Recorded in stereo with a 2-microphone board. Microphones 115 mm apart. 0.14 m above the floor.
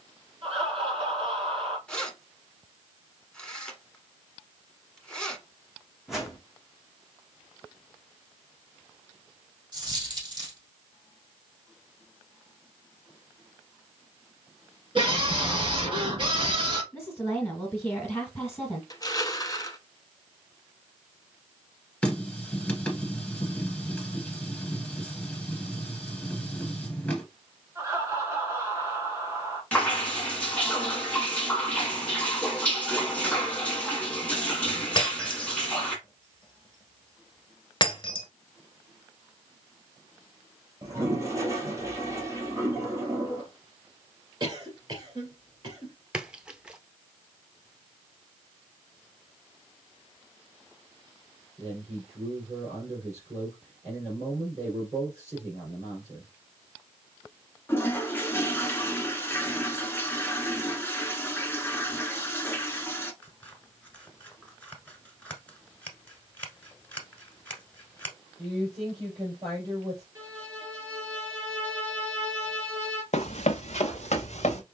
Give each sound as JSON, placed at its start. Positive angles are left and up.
{"t": 0.4, "sound": "laughter", "side_deg": -50, "distance_m": 3.5}
{"t": 1.9, "sound": "keys jangling", "side_deg": 10, "distance_m": 1.1}
{"t": 6.1, "sound": "a whoosh", "side_deg": 0, "distance_m": 1.2}
{"t": 9.7, "sound": "a dropped coin", "side_deg": -35, "distance_m": 2.5}
{"t": 14.9, "sound": "a scream", "side_deg": -45, "distance_m": 3.0}
{"t": 16.9, "sound": "a woman speaking", "side_deg": 10, "distance_m": 1.7}
{"t": 18.9, "sound": "crushing", "side_deg": 30, "distance_m": 0.6}
{"t": 22.0, "sound": "a running tap", "side_deg": 10, "distance_m": 1.6}
{"t": 27.8, "sound": "laughter", "side_deg": -25, "distance_m": 1.2}
{"t": 29.7, "sound": "dripping", "side_deg": 10, "distance_m": 1.5}
{"t": 35.0, "sound": "breaking glass", "side_deg": 45, "distance_m": 1.1}
{"t": 40.8, "sound": "a toilet flushing", "side_deg": -25, "distance_m": 1.4}
{"t": 44.4, "sound": "a cough", "side_deg": -35, "distance_m": 2.5}
{"t": 46.1, "sound": "a splash", "side_deg": -10, "distance_m": 0.6}
{"t": 51.6, "sound": "a man speaking", "side_deg": -20, "distance_m": 3.0}
{"t": 57.7, "sound": "a toilet flushing", "side_deg": 20, "distance_m": 0.8}
{"t": 63.2, "sound": "scissors", "side_deg": 10, "distance_m": 1.2}
{"t": 68.4, "sound": "a woman speaking", "side_deg": -35, "distance_m": 3.5}
{"t": 70.2, "sound": "a violin", "side_deg": -25, "distance_m": 2.5}
{"t": 73.1, "sound": "running footsteps", "side_deg": 75, "distance_m": 0.7}